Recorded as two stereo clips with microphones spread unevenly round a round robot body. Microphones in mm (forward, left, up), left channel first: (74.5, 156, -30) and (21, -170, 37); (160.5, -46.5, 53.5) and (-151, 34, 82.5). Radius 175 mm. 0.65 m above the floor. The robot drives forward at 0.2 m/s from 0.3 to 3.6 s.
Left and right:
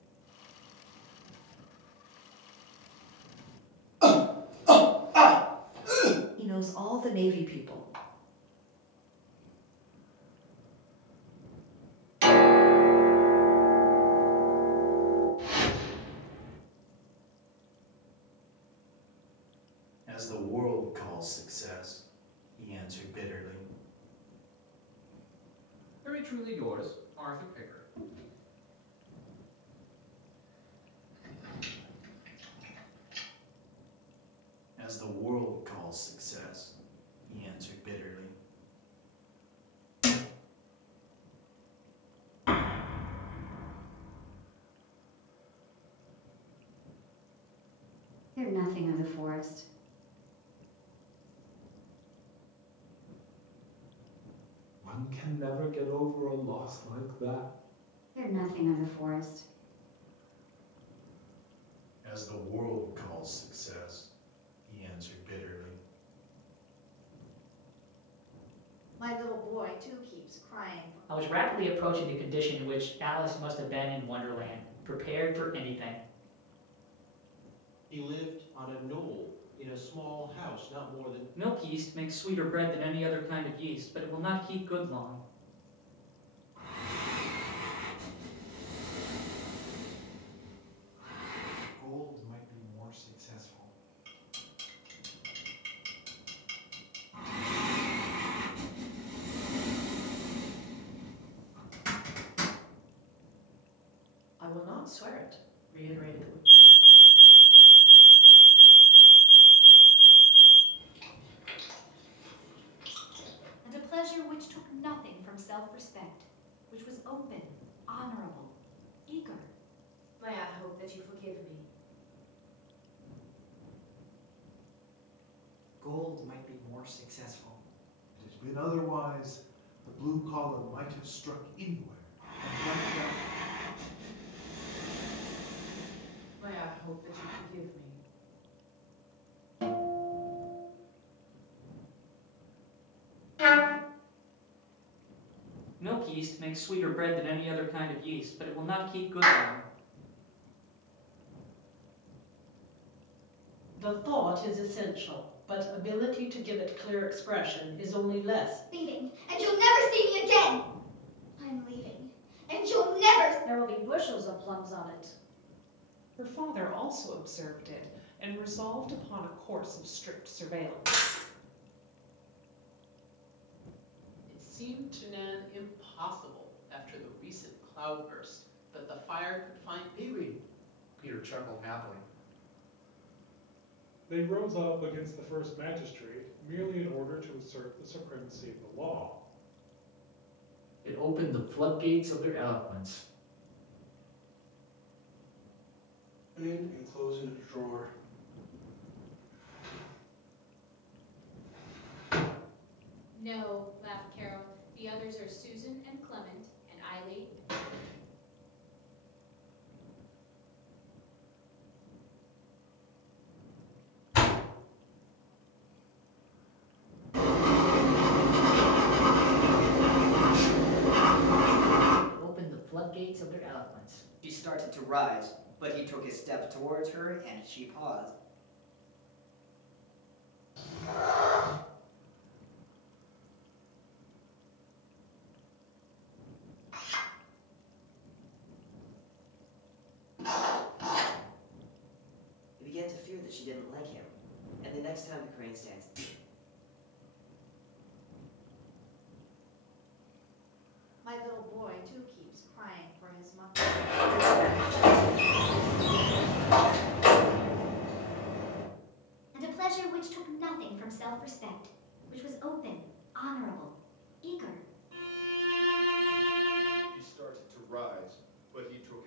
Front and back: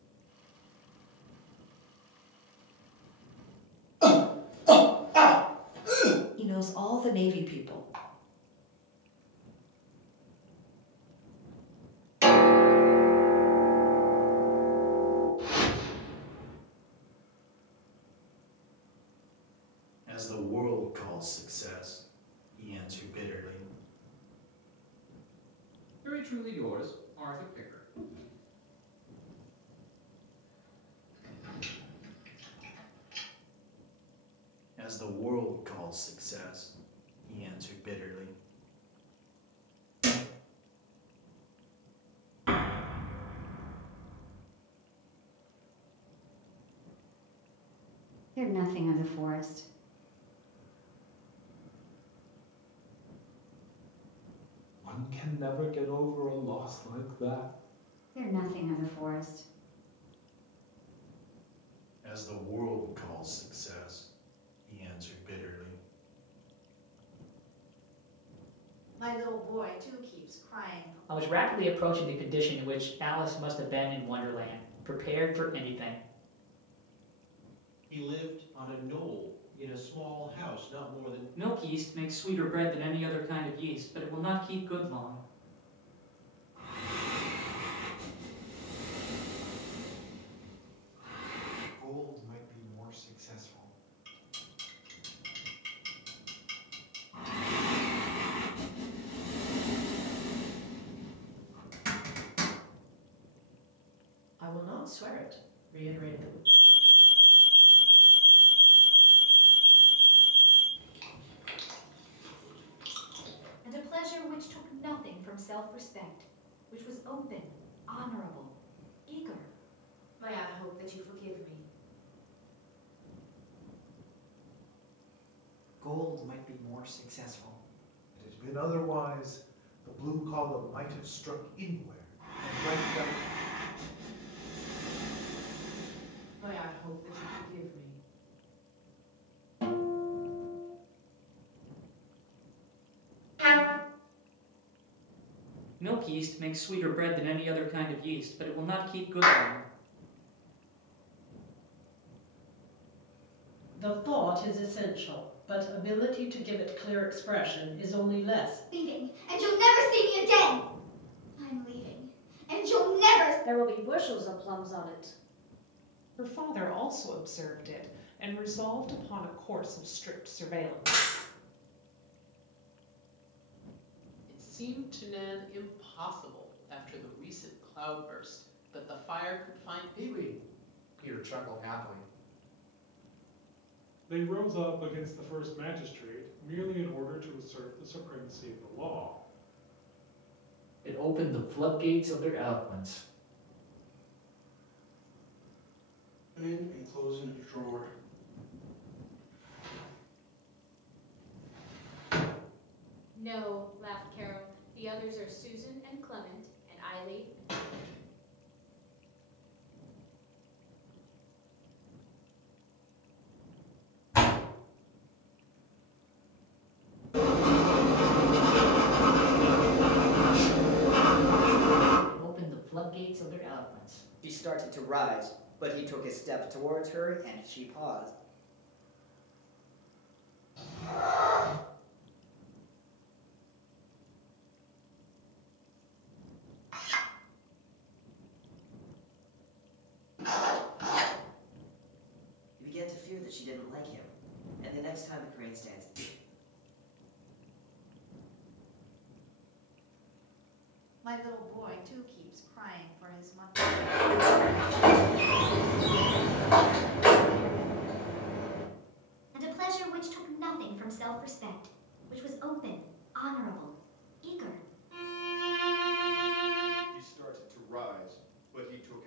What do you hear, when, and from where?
4.0 s a shout: 80° right, 1.5 m
6.4 s a woman speaking: 5° left, 0.5 m
7.9 s a camera shutter: 170° right, 1.1 m
12.2 s a piano: 110° right, 0.9 m
15.4 s a whoosh: 115° right, 1.1 m
20.1 s a man speaking: 175° left, 1.2 m
26.0 s a man speaking: 160° right, 1.7 m
27.9 s chewing: 125° right, 1.2 m
34.8 s a man speaking: 100° right, 0.6 m
40.0 s a thud: 100° left, 0.6 m
42.5 s an explosion: 120° left, 0.6 m
48.4 s a woman speaking: 155° right, 0.5 m
54.8 s a man speaking: 45° right, 0.5 m
58.1 s a woman speaking: 90° right, 0.9 m
62.0 s a man speaking: 100° right, 1.3 m
69.0 s a woman speaking: 150° left, 1.4 m
71.1 s a man speaking: 120° right, 0.7 m
77.9 s a man speaking: 120° left, 1.1 m
81.3 s a man speaking: 150° right, 1.4 m
86.5 s breathing: 145° right, 1.4 m
91.8 s a man speaking: 155° left, 1.4 m
94.0 s cutlery clinking: 140° right, 1.4 m
97.1 s breathing: 60° right, 0.7 m
101.7 s a zipper: 160° right, 0.9 m
104.4 s a woman speaking: 140° left, 0.8 m
106.5 s a fire alarm: 135° left, 1.8 m
110.7 s chewing: 155° left, 0.7 m
113.6 s a woman speaking: 60° left, 0.8 m
120.2 s a woman speaking: 145° right, 1.9 m
125.8 s a man speaking: 150° right, 0.8 m
128.2 s a man speaking: 50° left, 1.1 m
132.2 s breathing: 170° left, 0.9 m
136.4 s a woman speaking: 155° right, 1.6 m
139.6 s a guitar: 130° right, 0.6 m
143.4 s a trumpet: 120° left, 0.7 m
145.8 s a man speaking: 135° left, 0.6 m
149.2 s a clap: 50° right, 0.7 m
153.8 s a woman speaking: 80° right, 1.4 m
158.7 s a shout: 160° right, 1.7 m
163.4 s a woman speaking: 60° right, 1.2 m
166.2 s a woman speaking: 30° right, 0.6 m
170.8 s breaking glass: 120° right, 0.8 m
174.3 s a woman speaking: 90° right, 1.0 m
179.9 s a man speaking: 90° left, 1.0 m
184.1 s a man speaking: 165° right, 1.3 m
190.8 s a man speaking: 140° right, 1.5 m
196.4 s a drawer: 170° left, 0.9 m
203.2 s a woman speaking: 80° left, 0.7 m
207.5 s a squeak: 60° right, 0.7 m
214.1 s a door slam: 65° left, 0.7 m
217.1 s writing: 75° right, 1.2 m
222.1 s a man speaking: 170° right, 1.4 m
224.2 s a man speaking: 115° right, 0.6 m
230.6 s a cat meowing: 35° left, 0.5 m
236.7 s a clink: straight behind, 0.7 m
240.2 s writing: 140° right, 1.5 m
242.6 s a man speaking: 125° left, 1.2 m
245.9 s a clunk: 145° right, 1.7 m
251.0 s a woman speaking: 160° right, 0.7 m
253.6 s a sliding door: 60° left, 0.8 m
259.3 s a woman speaking: 120° left, 0.8 m
264.9 s a violin: 140° right, 0.9 m
266.9 s a man speaking: 135° right, 1.0 m